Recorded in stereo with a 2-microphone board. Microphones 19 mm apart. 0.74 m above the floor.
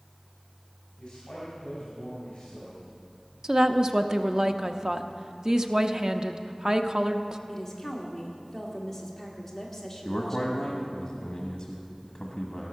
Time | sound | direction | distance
1.0 | a man speaking | 50° left (ahead or behind) | 3.5 m
3.4 | a woman speaking | 35° right (ahead or behind) | 0.6 m
7.5 | a woman speaking | 15° left (ahead or behind) | 1.8 m
10.1 | a man speaking | 35° left (ahead or behind) | 1.2 m